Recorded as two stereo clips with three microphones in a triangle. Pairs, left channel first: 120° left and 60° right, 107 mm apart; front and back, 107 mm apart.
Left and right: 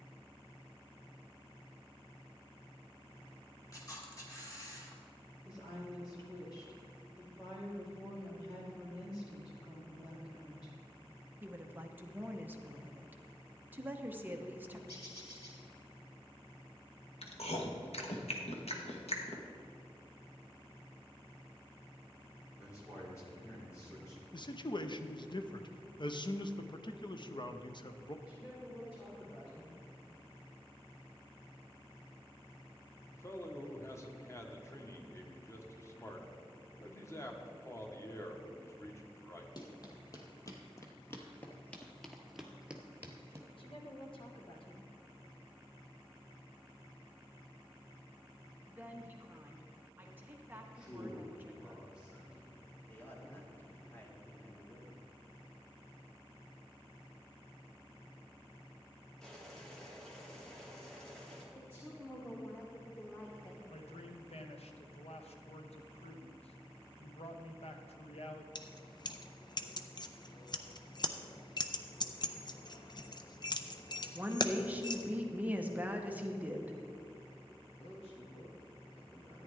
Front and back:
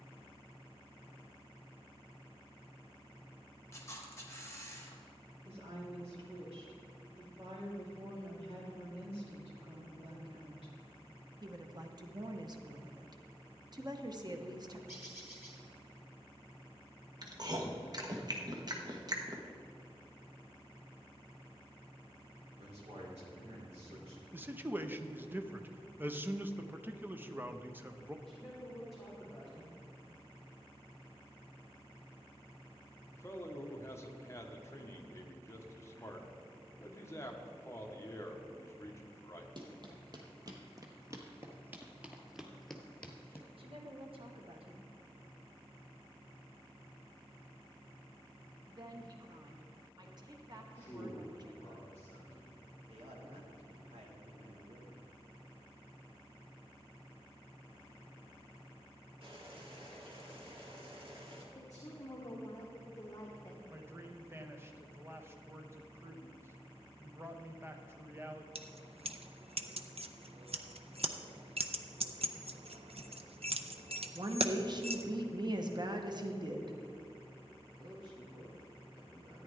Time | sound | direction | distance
3.7 | a camera shutter | 65° left | 1.6 m
5.5 | a woman speaking | 170° left | 3 m
11.4 | a woman speaking | 135° right | 1.0 m
14.9 | a bird | 115° right | 3 m
17.2 | chewing | 130° left | 1.3 m
22.6 | a man speaking | straight behind | 3 m
24.3 | a man speaking | 115° left | 0.7 m
28.3 | a woman speaking | 90° left | 3.5 m
33.1 | a man speaking | 60° left | 1.2 m
39.6 | running footsteps | 155° left | 2 m
43.6 | a woman speaking | 150° left | 1.5 m
48.6 | a woman speaking | 130° right | 1.4 m
50.7 | a man speaking | 65° left | 2 m
52.9 | a man speaking | 170° right | 2 m
59.2 | boiling | 155° right | 2 m
61.5 | a woman speaking | 55° left | 1.2 m
63.7 | a man speaking | 115° left | 1.0 m
68.5 | keys jangling | 165° left | 0.6 m
74.2 | a woman speaking | 135° right | 0.9 m
77.8 | a man speaking | 140° left | 1.9 m